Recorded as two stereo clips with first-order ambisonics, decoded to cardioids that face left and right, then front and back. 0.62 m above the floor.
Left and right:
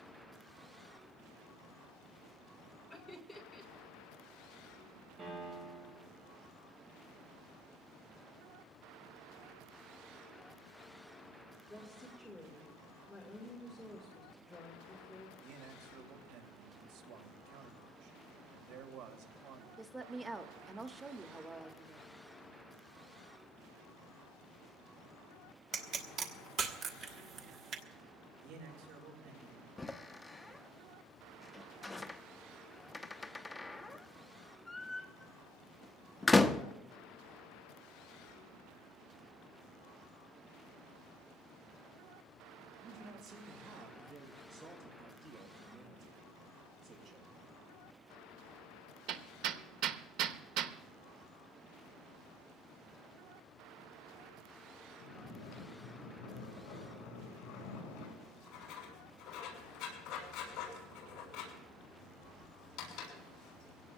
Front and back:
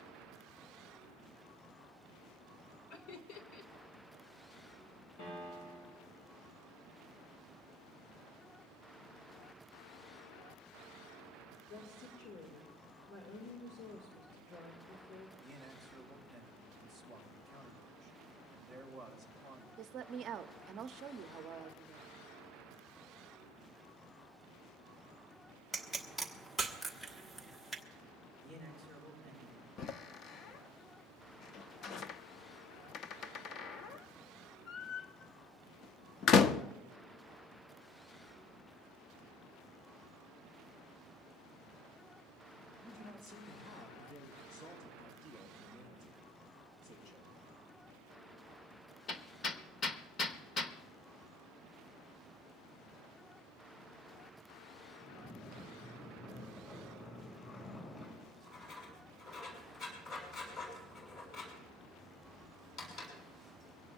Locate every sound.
2.9 s laughter: straight ahead, 2 m
5.2 s a piano: 30° right, 9.5 m
11.7 s a woman speaking: straight ahead, 2.5 m
15.4 s a man speaking: 75° right, 2.5 m
19.8 s a woman speaking: 160° right, 0.7 m
25.7 s a pop: 90° right, 1.3 m
28.4 s a man speaking: 80° right, 7 m
29.8 s a door slam: 15° left, 0.6 m
42.8 s a man speaking: 40° right, 5 m
49.1 s hammering: 60° right, 0.9 m
55.0 s snoring: 55° left, 7 m
58.2 s writing: 45° left, 6.5 m